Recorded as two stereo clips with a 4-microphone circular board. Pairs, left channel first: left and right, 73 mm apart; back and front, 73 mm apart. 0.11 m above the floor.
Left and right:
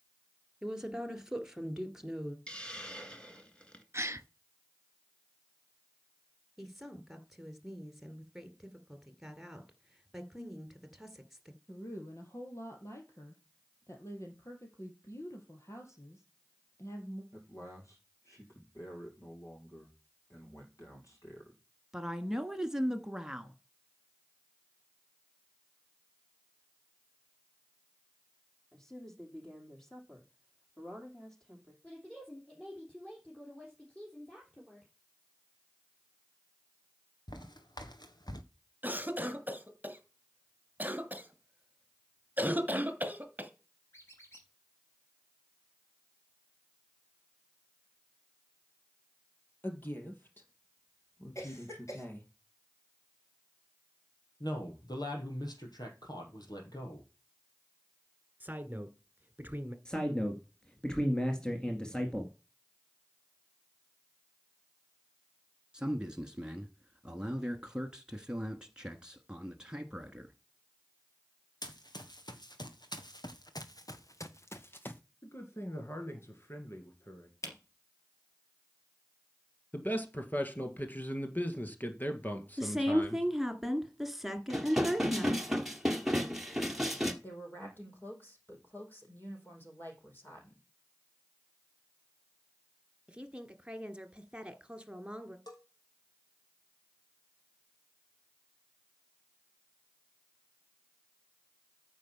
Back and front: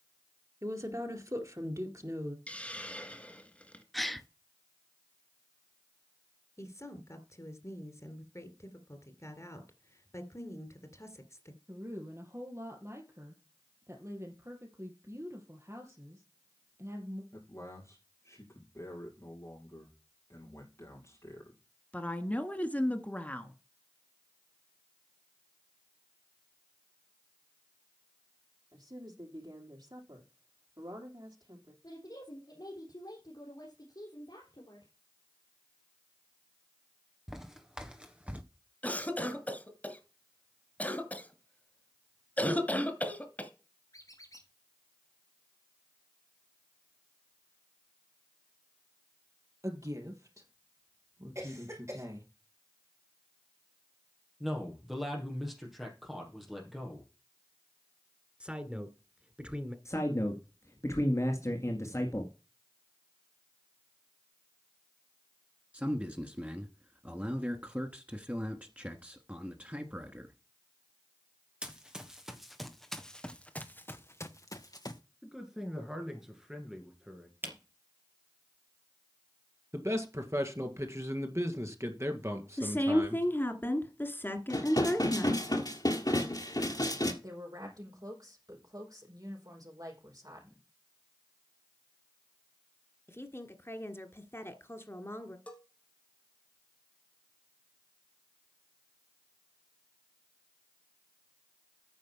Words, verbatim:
It was about a foot from Duke's nose. He sunk up to his knees and with great difficulty got out by clinging to the tussocks that grew in a whole lot like her, that live in perfectly beautiful houses and have more. At last she could bear it no longer and went downstairs. But I know it is in the ground. As soon as they began their supper, Veronica asked Temperance, "But if it isn't, it may be too late to go to Westkiezen's afterward." A gift? Repeated Fouquet. No, the lad whom Mister Trek caught was let go. Side note, between side note, between master and disciple. Some businessmen allow their clerks to fill out checks on the typewriter. It's a good thing the Harlings are friendly with her. The best professional pitchers in the business get their bumps sometimes. The same thing happened the second and third night. They were wrapped in cloaks, but cloaks and uniforms alike were sodden. If you think the Kragans are pathetic cultural mongrels,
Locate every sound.
0.6 s a woman speaking: 10° right, 2 m
2.5 s a hiss: 140° left, 1.6 m
3.9 s a gasp: 90° right, 0.6 m
6.6 s a woman speaking: 175° right, 2 m
11.7 s a woman speaking: 45° left, 2.5 m
17.3 s a man speaking: 130° left, 6 m
21.9 s a woman speaking: 155° right, 1.1 m
28.7 s a woman speaking: 5° left, 4 m
31.8 s a woman speaking: 170° left, 3.5 m
37.3 s footsteps: 85° left, 1.8 m; by 38.4 s 70° left, 1.3 m
38.8 s a cough: 130° right, 1.7 m
43.9 s a squeak: 140° left, 5.5 m
49.6 s a woman speaking: 35° left, 3 m
51.4 s a cough: 45° left, 5.5 m
54.4 s a man speaking: 85° left, 3.5 m
58.4 s a man speaking: 60° right, 1.4 m
59.9 s a man speaking: 165° left, 1.8 m
65.7 s a man speaking: 35° right, 1.1 m
71.6 s running footsteps: 75° left, 2.5 m; by 75.0 s 155° left, 1.4 m
75.2 s a man speaking: 80° left, 2 m
77.4 s a camera shutter: 55° left, 3 m
79.7 s a man speaking: 35° left, 1.8 m
82.6 s a woman speaking: 170° right, 1.6 m
84.5 s dishes clattering: 175° right, 1.8 m
87.2 s a woman speaking: 30° left, 4.5 m
93.1 s a woman speaking: 155° right, 1.4 m
95.5 s a bell: 110° left, 3.5 m